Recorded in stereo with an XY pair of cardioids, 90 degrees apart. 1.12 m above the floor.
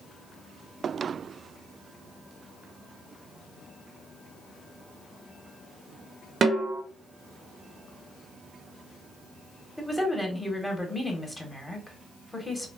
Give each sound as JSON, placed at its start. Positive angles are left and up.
{"t": 6.4, "sound": "a snare drum", "azimuth_deg": -55, "distance_m": 0.6}
{"t": 9.8, "sound": "a woman speaking", "azimuth_deg": 15, "distance_m": 1.1}